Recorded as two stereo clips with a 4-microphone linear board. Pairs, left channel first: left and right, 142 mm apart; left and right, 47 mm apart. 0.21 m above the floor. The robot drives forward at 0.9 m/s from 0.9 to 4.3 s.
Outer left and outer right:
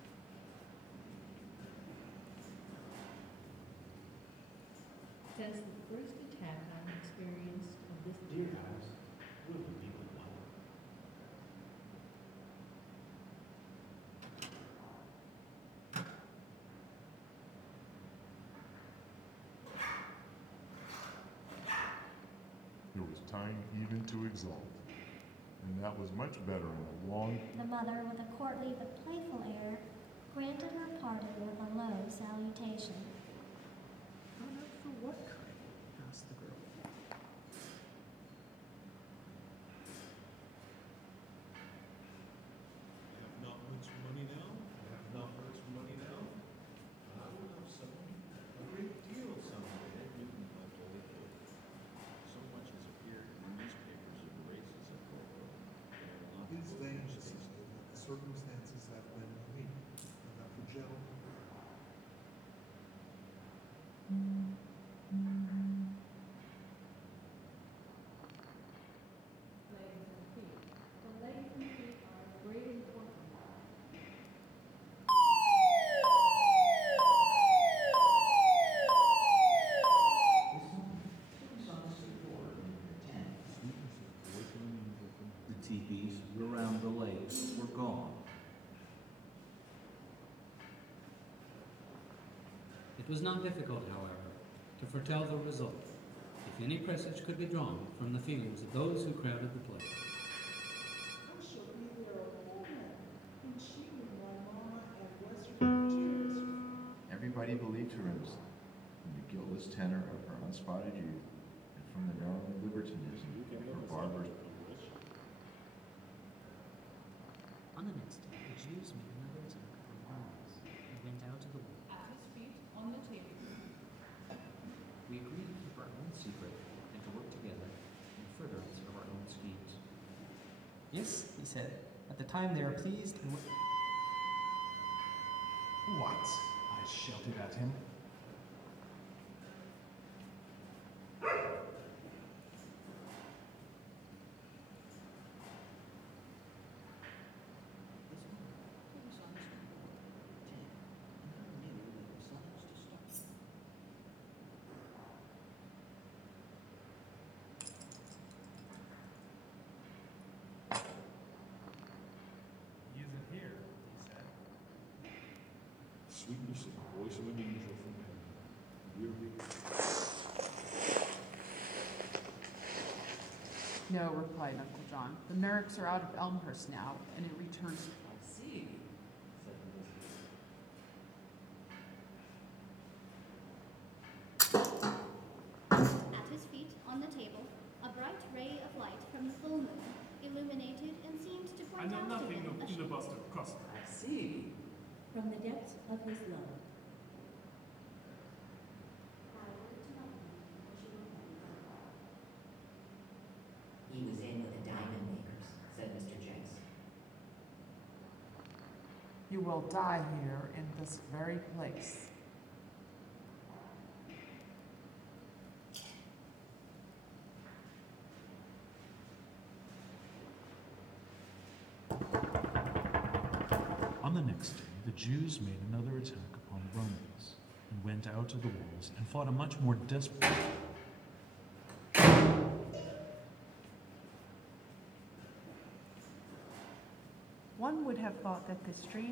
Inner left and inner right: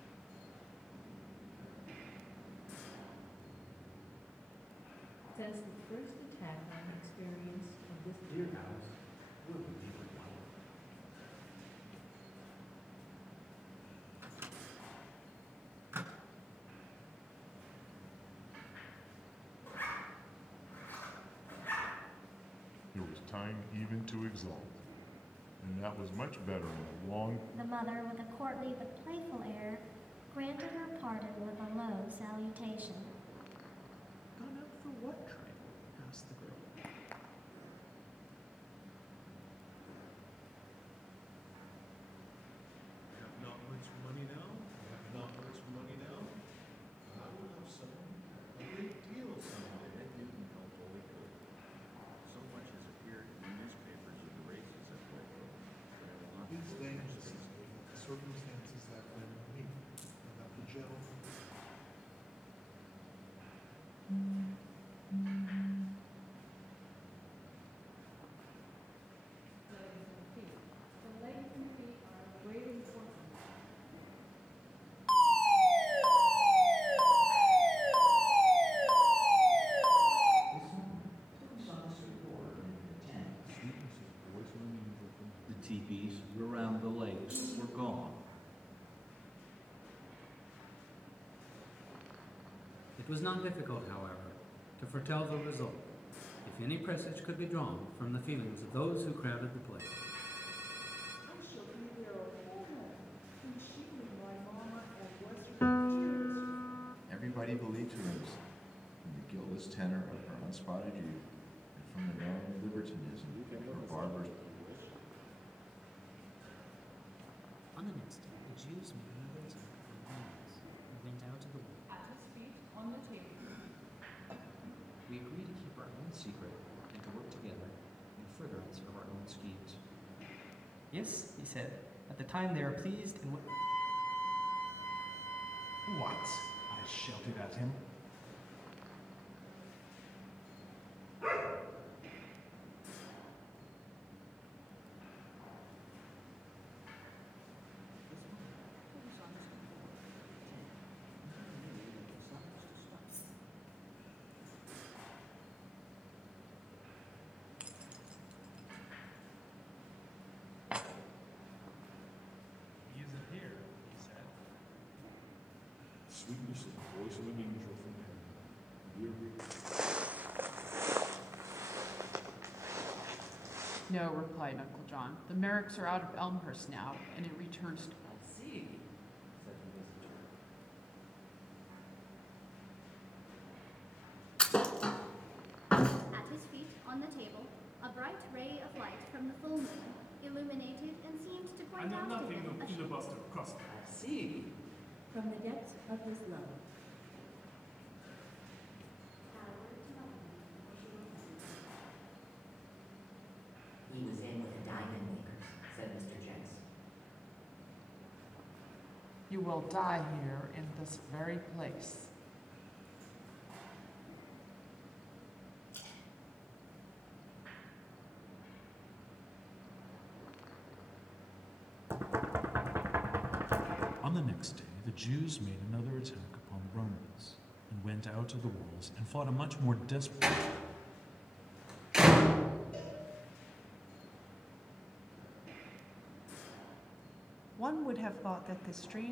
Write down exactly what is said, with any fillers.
Since the first attack on experience of this period house will be required. There was time even to exult, and that was much better than a long... The mother, with a courtly but playful air, granted her pardon with a low salutation. Gone up for what kind? Asked the girl. You have not much money now? You have not much money now? I will have some, a great deal someday, didn't my boy? So much has appeared in the newspapers of the races that go over. These things, circumstances have been me, about the gentleman. Around the lakes were gone. It was not difficult, however, to foretell the result, if any presage could be drawn from the feelings of those who crowded the place. Everybody believed Therese, from the guiltless tenor of her unspotted youth, and from the known libertinism of her barbarous. On the next day, the Jews made another attack upon Romans and went out to the war. At the street on the table. We agreed to keep our own secret and to work together in furtherance of our own schemes. Yes, he said. At the time they are pleased and w- What? I shouted at him. Sweetness of the voice of an angel from heaven. Dear No, replied Uncle John. The Merricks are out of Elmhurst now, and it returns to I see, said Elizabeth. At his feet, on the table, a bright ray of light from the full moon illuminated and seemed to point out I know nothing of filibuster custom. I see. From the depths of his love. He was in with the diamond makers, said Mister Jess. You will die here in this very place. On the next day, the Jews made another attack upon the Romans, and went out to the walls and fought a much more desperate. One would have thought that this strange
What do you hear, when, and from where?
5.3 s a woman speaking: 70° left (ahead or behind), 4 m
8.3 s a man speaking: 55° left (ahead or behind), 7 m
14.2 s a microwave: 55° right (ahead or behind), 1.8 m
19.7 s a zipper: 45° left (ahead or behind), 9 m
22.9 s a man speaking: 25° left (ahead or behind), 1.0 m
27.5 s a woman speaking: 35° right (ahead or behind), 2 m
34.4 s a woman speaking: 20° left (ahead or behind), 2 m
36.8 s a crack: 35° left (ahead or behind), 1.5 m
43.1 s a man speaking: 50° left (ahead or behind), 2.5 m
44.8 s a man speaking: 10° right (ahead or behind), 8 m
49.9 s a man speaking: 55° right (ahead or behind), 2.5 m
56.5 s a man speaking: 25° left (ahead or behind), 4.5 m
60.0 s a pop: 10° left (ahead or behind), 9 m
64.1 s a phone buzzing: 25° left (ahead or behind), 0.7 m
69.7 s a woman speaking: 25° right (ahead or behind), 3.5 m
75.1 s a fire alarm: 10° left (ahead or behind), 2.0 m
80.5 s a man speaking: centre (ahead or behind), 9.5 m
83.4 s a man speaking: 20° left (ahead or behind), 1.6 m
85.5 s a man speaking: 25° right (ahead or behind), 3 m
87.3 s a clunk: 75° left (ahead or behind), 6 m
93.0 s a man speaking: 50° left (ahead or behind), 1.7 m
99.8 s a ringtone: 75° right (ahead or behind), 2.5 m
101.3 s a woman speaking: 60° left (ahead or behind), 7.5 m
105.6 s a piano: 55° left (ahead or behind), 0.5 m
107.1 s a man speaking: 10° left (ahead or behind), 1.7 m
113.3 s a man speaking: 70° right (ahead or behind), 5.5 m
117.8 s a man speaking: 5° right (ahead or behind), 1.5 m
121.9 s a woman speaking: 65° right (ahead or behind), 4.5 m
123.4 s chopping: 55° right (ahead or behind), 3 m
125.1 s a man speaking: 15° right (ahead or behind), 2.5 m
130.9 s a man speaking: 30° right (ahead or behind), 1.5 m
133.5 s a flute: 60° left (ahead or behind), 9.5 m
135.9 s a man speaking: 25° left (ahead or behind), 1.4 m
141.2 s a dog barking: centre (ahead or behind), 8.5 m
148.1 s a man speaking: 75° right (ahead or behind), 5 m
153.1 s cutlery clinking: 55° left (ahead or behind), 2.5 m
157.6 s keys jangling: 25° right (ahead or behind), 1.3 m
162.9 s a man speaking: 15° left (ahead or behind), 1.8 m
166.1 s a man speaking: centre (ahead or behind), 5.5 m
169.4 s footsteps: 5° left (ahead or behind), 0.9 m; by 173.8 s 80° right, 3 m
173.9 s a woman speaking: 25° left (ahead or behind), 1.0 m
178.0 s a woman speaking: 40° left (ahead or behind), 3.5 m
184.4 s a thud: 25° left (ahead or behind), 1.1 m
186.1 s a woman speaking: 55° right (ahead or behind), 2 m
191.8 s a man speaking: centre (ahead or behind), 2 m
193.7 s a woman speaking: 20° left (ahead or behind), 5.5 m
195.1 s a woman speaking: 65° right (ahead or behind), 4.5 m
199.3 s a woman speaking: 30° left (ahead or behind), 8.5 m
203.9 s a man speaking: 70° left (ahead or behind), 10 m
209.3 s a woman speaking: 20° left (ahead or behind), 1.5 m
215.7 s a splash: 60° left (ahead or behind), 6.5 m
221.9 s knocking: 65° right (ahead or behind), 1.5 m
224.0 s a man speaking: 5° right (ahead or behind), 1.1 m
230.2 s a door slam: 15° right (ahead or behind), 3 m
232.7 s a cowbell: 25° left (ahead or behind), 9.5 m
237.6 s a woman speaking: 10° left (ahead or behind), 1.0 m